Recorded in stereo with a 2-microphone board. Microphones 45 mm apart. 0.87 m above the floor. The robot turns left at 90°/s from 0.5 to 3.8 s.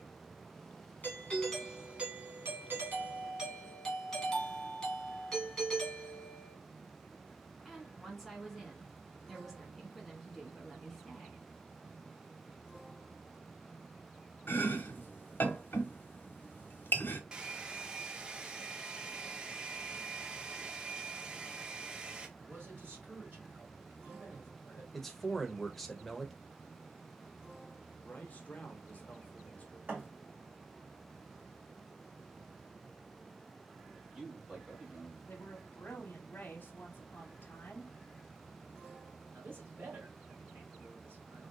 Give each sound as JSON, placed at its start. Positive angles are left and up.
{"t": 1.0, "sound": "a doorbell", "azimuth_deg": 60, "distance_m": 1.3}
{"t": 7.7, "sound": "a woman speaking", "side_deg": 0, "distance_m": 1.5}
{"t": 14.5, "sound": "chopping", "side_deg": 50, "distance_m": 0.9}
{"t": 17.3, "sound": "a hair dryer", "side_deg": -20, "distance_m": 0.5}
{"t": 22.4, "sound": "a man speaking", "side_deg": -40, "distance_m": 2.0}
{"t": 24.9, "sound": "a man speaking", "side_deg": 5, "distance_m": 0.7}
{"t": 28.0, "sound": "a man speaking", "side_deg": 35, "distance_m": 0.9}
{"t": 29.9, "sound": "a thud", "side_deg": -50, "distance_m": 1.7}
{"t": 34.0, "sound": "a man speaking", "side_deg": -15, "distance_m": 1.6}
{"t": 35.3, "sound": "a woman speaking", "side_deg": 45, "distance_m": 0.9}
{"t": 39.3, "sound": "a man speaking", "side_deg": -55, "distance_m": 1.7}